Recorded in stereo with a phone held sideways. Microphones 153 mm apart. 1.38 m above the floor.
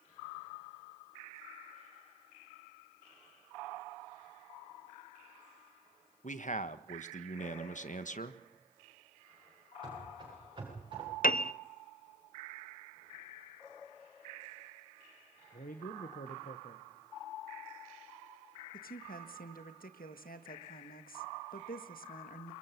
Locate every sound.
6.2 s a man speaking: 60° left (ahead or behind), 1.4 m
9.8 s running footsteps: 30° right (ahead or behind), 9.5 m; by 11.1 s 35° right (ahead or behind), 8.5 m
11.2 s a piano: 75° left (ahead or behind), 0.7 m
15.5 s a man speaking: 65° left (ahead or behind), 1.4 m
18.7 s a woman speaking: 85° left, 1.6 m